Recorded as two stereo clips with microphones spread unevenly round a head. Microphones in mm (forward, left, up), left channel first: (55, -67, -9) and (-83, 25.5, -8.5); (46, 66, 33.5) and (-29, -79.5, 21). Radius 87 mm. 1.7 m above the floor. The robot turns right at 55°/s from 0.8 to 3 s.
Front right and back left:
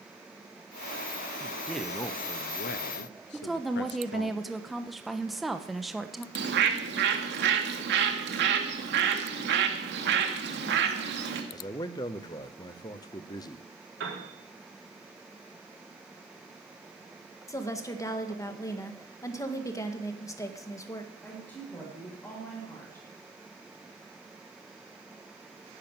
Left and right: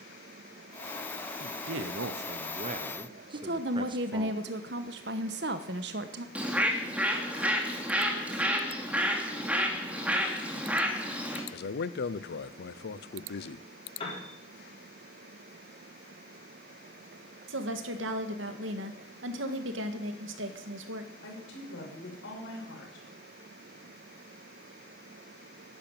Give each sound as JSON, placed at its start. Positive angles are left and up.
{"t": 1.4, "sound": "a man speaking", "azimuth_deg": -140, "distance_m": 1.0}
{"t": 3.3, "sound": "a woman speaking", "azimuth_deg": -125, "distance_m": 0.9}
{"t": 6.3, "sound": "a bird", "azimuth_deg": 160, "distance_m": 2.5}
{"t": 11.5, "sound": "a man speaking", "azimuth_deg": 35, "distance_m": 0.8}
{"t": 14.0, "sound": "a piano", "azimuth_deg": 125, "distance_m": 5.5}
{"t": 17.5, "sound": "a woman speaking", "azimuth_deg": -105, "distance_m": 1.8}
{"t": 21.2, "sound": "a woman speaking", "azimuth_deg": 50, "distance_m": 6.0}